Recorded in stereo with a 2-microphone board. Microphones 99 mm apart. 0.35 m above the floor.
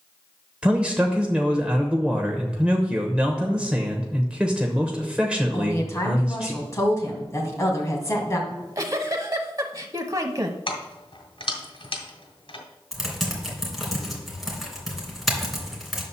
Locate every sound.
0.6 s a man speaking: 10° right (ahead or behind), 1.0 m
5.5 s a woman speaking: 30° left (ahead or behind), 2.5 m
8.5 s a giggle: 35° right (ahead or behind), 0.9 m
10.7 s keys jangling: 65° left (ahead or behind), 1.6 m
12.9 s typing on a keyboard: centre (ahead or behind), 3 m